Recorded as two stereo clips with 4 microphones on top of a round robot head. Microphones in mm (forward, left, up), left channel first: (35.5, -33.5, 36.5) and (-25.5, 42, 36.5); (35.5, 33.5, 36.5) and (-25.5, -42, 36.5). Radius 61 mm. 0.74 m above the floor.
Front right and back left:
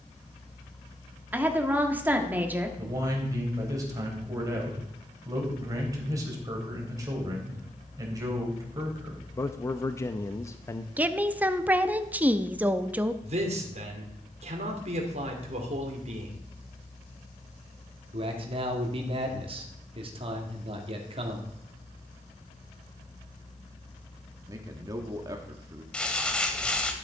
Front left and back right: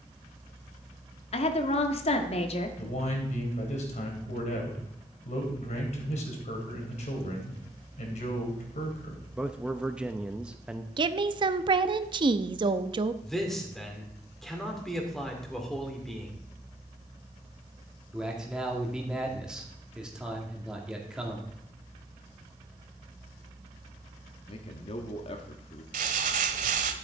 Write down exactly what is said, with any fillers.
I had the wrong stunt, Major. The wine being by this time poured out, Bloke drank to Missus Perker and the children, and Joe to Perker. Both were Virginians, and give me some bread and cheese, old Joe. This, then, cannot be applied to a holy being. To act now would be madness. His time had not yet come. Make a noble effort, Ruth.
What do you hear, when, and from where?
1.3 s a woman speaking: 55° left, 1.5 m
2.8 s a man speaking: 70° left, 3.5 m
9.4 s a man speaking: 60° right, 0.7 m
11.0 s a woman speaking: 160° right, 0.7 m
13.2 s a man speaking: 140° left, 2.5 m
18.1 s a man speaking: 150° left, 2 m
24.5 s a man speaking: 75° left, 1.2 m
25.9 s crumpling: 130° right, 0.9 m